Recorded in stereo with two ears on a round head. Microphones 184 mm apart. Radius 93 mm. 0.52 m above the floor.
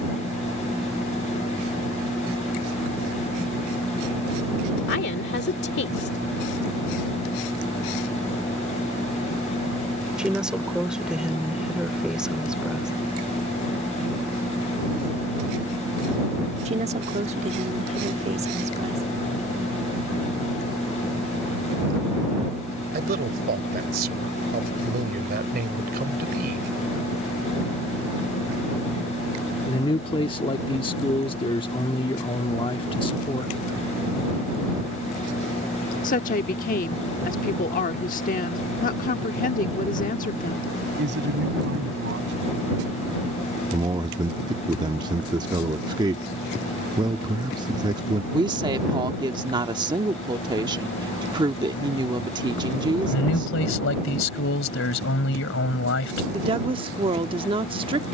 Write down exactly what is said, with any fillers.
Lion has a taste. She nestled closer to him and hid her face on his breast. She nestled closer to him and hid her face on his breast. I little thought that, sir, how familiar that name would come to be. In a new place like these schools, there's only your own life to support. Such I became, as people are who stand, not comprehending what is answered them. Is it a new line of logic? The law has been thick with them since this fellow escaped. Well, perhaps its explanation. We say Paul gives not a single quotation to prove that he knew of a teaching Jesus. In a new place like these schools, there's only your own life to... The Douglas squirrel does not strictly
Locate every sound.
4.9 s a woman speaking: 55° left (ahead or behind)
10.2 s a woman speaking: 5° right (ahead or behind)
16.6 s a woman speaking: 30° right (ahead or behind)
22.9 s a man speaking: 50° right (ahead or behind)
29.7 s a man speaking: 25° left (ahead or behind)
36.0 s a woman speaking: 40° left (ahead or behind)
41.0 s a man speaking: 60° right (ahead or behind)
43.7 s a man speaking: 20° right (ahead or behind)
48.3 s a woman speaking: 20° right (ahead or behind)
53.1 s a man speaking: 65° left (ahead or behind)
56.3 s a woman speaking: 25° right (ahead or behind)